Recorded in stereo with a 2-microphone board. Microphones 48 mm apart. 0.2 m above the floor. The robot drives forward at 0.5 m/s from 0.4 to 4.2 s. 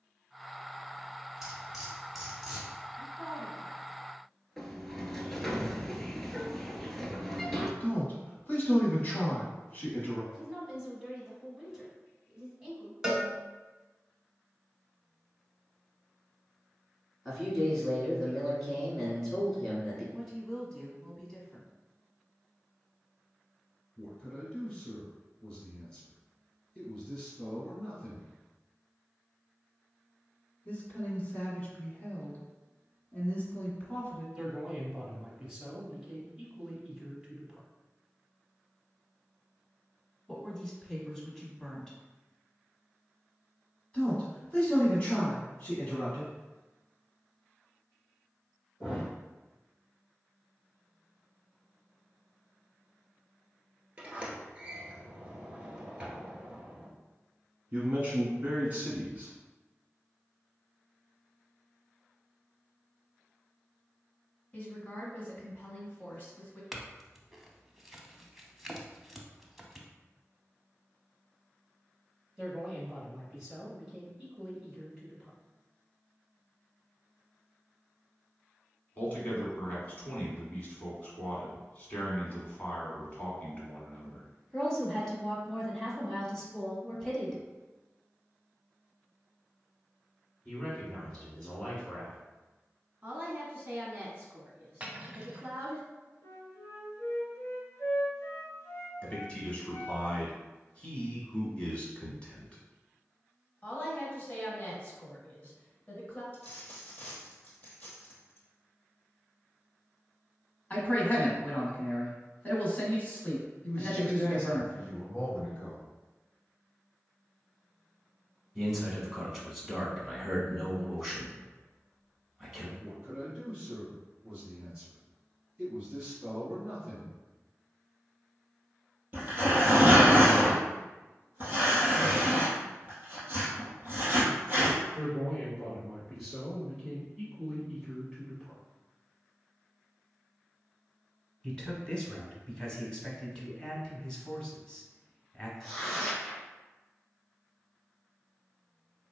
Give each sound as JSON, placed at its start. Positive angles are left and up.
{"t": 1.4, "sound": "cutlery clinking", "side_deg": 0, "distance_m": 1.7}
{"t": 3.0, "sound": "a woman speaking", "side_deg": -10, "distance_m": 1.2}
{"t": 4.6, "sound": "a sliding door", "side_deg": 5, "distance_m": 0.6}
{"t": 7.8, "sound": "a man speaking", "side_deg": 35, "distance_m": 1.3}
{"t": 10.3, "sound": "a woman speaking", "side_deg": -15, "distance_m": 1.4}
{"t": 13.0, "sound": "a cowbell", "side_deg": -15, "distance_m": 0.8}
{"t": 17.2, "sound": "a man speaking", "side_deg": 5, "distance_m": 1.6}
{"t": 20.1, "sound": "a woman speaking", "side_deg": 10, "distance_m": 1.1}
{"t": 24.0, "sound": "a man speaking", "side_deg": 10, "distance_m": 1.5}
{"t": 30.6, "sound": "a woman speaking", "side_deg": 25, "distance_m": 1.4}
{"t": 34.4, "sound": "a man speaking", "side_deg": -20, "distance_m": 1.0}
{"t": 40.3, "sound": "a woman speaking", "side_deg": 5, "distance_m": 1.0}
{"t": 43.9, "sound": "a man speaking", "side_deg": 20, "distance_m": 1.4}
{"t": 48.8, "sound": "a thud", "side_deg": -15, "distance_m": 1.8}
{"t": 54.0, "sound": "a sliding door", "side_deg": -25, "distance_m": 1.1}
{"t": 57.7, "sound": "a man speaking", "side_deg": -35, "distance_m": 1.5}
{"t": 64.5, "sound": "a woman speaking", "side_deg": 25, "distance_m": 1.3}
{"t": 66.7, "sound": "a clink", "side_deg": -5, "distance_m": 0.6}
{"t": 72.4, "sound": "a man speaking", "side_deg": -20, "distance_m": 1.8}
{"t": 79.0, "sound": "a man speaking", "side_deg": 25, "distance_m": 1.5}
{"t": 84.5, "sound": "a woman speaking", "side_deg": 0, "distance_m": 1.2}
{"t": 90.5, "sound": "a man speaking", "side_deg": 10, "distance_m": 1.9}
{"t": 93.0, "sound": "a woman speaking", "side_deg": -35, "distance_m": 1.3}
{"t": 94.8, "sound": "cutlery clinking", "side_deg": -30, "distance_m": 0.7}
{"t": 96.2, "sound": "a flute", "side_deg": 70, "distance_m": 1.4}
{"t": 99.0, "sound": "a man speaking", "side_deg": 20, "distance_m": 1.1}
{"t": 103.6, "sound": "a woman speaking", "side_deg": 25, "distance_m": 1.0}
{"t": 106.3, "sound": "a dropped coin", "side_deg": 25, "distance_m": 1.6}
{"t": 110.7, "sound": "a man speaking", "side_deg": 30, "distance_m": 1.1}
{"t": 113.6, "sound": "a man speaking", "side_deg": 25, "distance_m": 1.0}
{"t": 118.5, "sound": "a man speaking", "side_deg": -10, "distance_m": 1.4}
{"t": 122.8, "sound": "a man speaking", "side_deg": -15, "distance_m": 1.8}
{"t": 129.1, "sound": "tearing paper", "side_deg": -40, "distance_m": 2.0}
{"t": 134.9, "sound": "a man speaking", "side_deg": 0, "distance_m": 1.2}
{"t": 141.4, "sound": "a man speaking", "side_deg": 15, "distance_m": 1.0}
{"t": 145.6, "sound": "tearing paper", "side_deg": 5, "distance_m": 1.4}